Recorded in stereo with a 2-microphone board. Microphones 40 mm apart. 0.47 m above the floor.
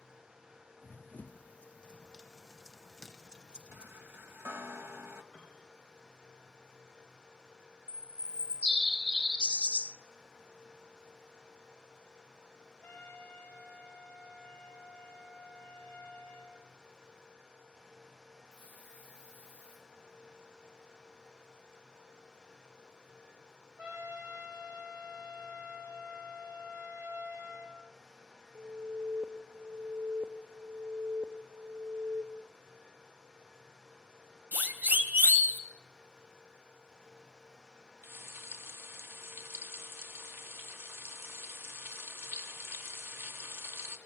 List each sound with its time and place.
0.8 s running footsteps: 45° left (ahead or behind), 1.4 m; by 4.7 s 40° right (ahead or behind), 1.5 m
3.7 s a chime: 70° right (ahead or behind), 2 m
5.3 s a piano: 20° left (ahead or behind), 8.5 m
7.9 s a bird: 25° left (ahead or behind), 0.9 m
12.8 s a trumpet: 45° left (ahead or behind), 5.5 m
18.5 s a hiss: 30° left (ahead or behind), 7 m
23.8 s a trumpet: 45° right (ahead or behind), 5.5 m
28.6 s an alarm: 50° right (ahead or behind), 1.3 m
34.5 s a siren: 40° right (ahead or behind), 2.5 m; by 35.6 s 55° right (ahead or behind), 2.5 m
38.0 s frying: 75° right (ahead or behind), 3.5 m